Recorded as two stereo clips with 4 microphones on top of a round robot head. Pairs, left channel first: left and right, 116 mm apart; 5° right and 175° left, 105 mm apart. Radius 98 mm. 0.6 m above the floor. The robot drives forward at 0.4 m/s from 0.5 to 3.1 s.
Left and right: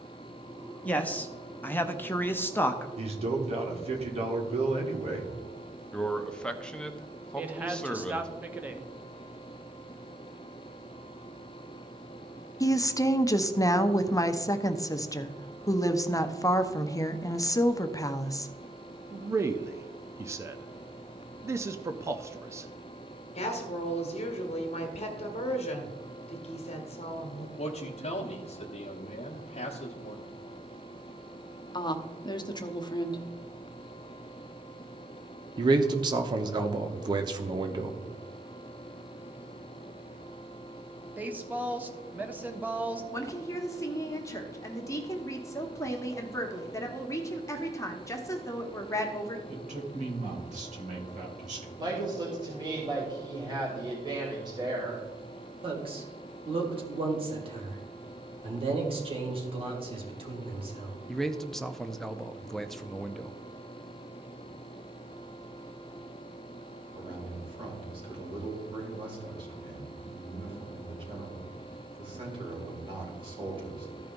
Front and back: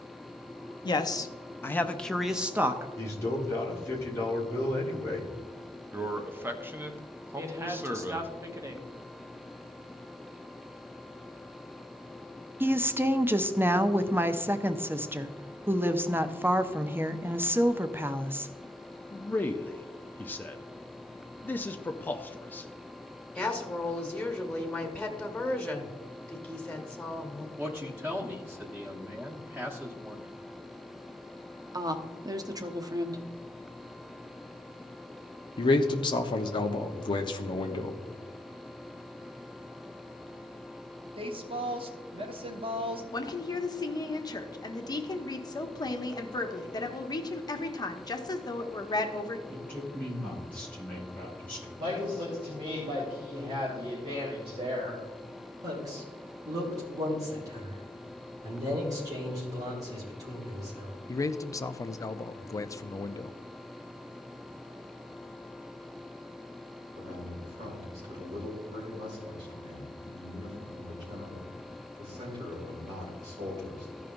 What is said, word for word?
Yes, I have a curious stock. He's doped out a fifty dollar bill anyway. Your affectionate, humble it has servant. To stop picketing. He is staying just now with my second sister, who lives not far from here in a silver palace. Really? He said. This is preposterous. Casserole is usually my pet diversion, Dicky said solemnly. What you tell me, said the young man, passes wonder. Ah, there's the trouble, friend. He raised himself on his elbow and glanced from the window. Baseballs, medicine balls. One can hear the singing in church, and the deacon reads so plainly and verbally that it will reach him every time, just as though it were read over. It took me months to make that distinction. Michaels looks to me like he had the advantage there. Folks looked once at her, and then exchanged glances between themselves. He raised himself on his elbow and glanced from the window.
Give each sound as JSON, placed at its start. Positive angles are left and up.
{"t": 0.8, "sound": "a man speaking", "azimuth_deg": 20, "distance_m": 0.8}
{"t": 3.0, "sound": "a man speaking", "azimuth_deg": -70, "distance_m": 1.9}
{"t": 5.9, "sound": "a man speaking", "azimuth_deg": 160, "distance_m": 0.9}
{"t": 7.4, "sound": "a woman speaking", "azimuth_deg": -155, "distance_m": 1.1}
{"t": 12.6, "sound": "a woman speaking", "azimuth_deg": 120, "distance_m": 0.7}
{"t": 19.1, "sound": "a man speaking", "azimuth_deg": -55, "distance_m": 0.6}
{"t": 23.4, "sound": "a woman speaking", "azimuth_deg": 75, "distance_m": 1.5}
{"t": 27.6, "sound": "a man speaking", "azimuth_deg": 95, "distance_m": 1.0}
{"t": 31.7, "sound": "a woman speaking", "azimuth_deg": 130, "distance_m": 1.0}
{"t": 35.6, "sound": "a man speaking", "azimuth_deg": -45, "distance_m": 0.9}
{"t": 41.2, "sound": "a woman speaking", "azimuth_deg": -165, "distance_m": 1.3}
{"t": 43.1, "sound": "a woman speaking", "azimuth_deg": 35, "distance_m": 1.2}
{"t": 49.5, "sound": "a man speaking", "azimuth_deg": -85, "distance_m": 3.0}
{"t": 51.8, "sound": "a woman speaking", "azimuth_deg": -140, "distance_m": 3.0}
{"t": 55.6, "sound": "a man speaking", "azimuth_deg": -130, "distance_m": 2.5}
{"t": 61.1, "sound": "a man speaking", "azimuth_deg": 5, "distance_m": 0.6}
{"t": 67.0, "sound": "a man speaking", "azimuth_deg": -135, "distance_m": 3.5}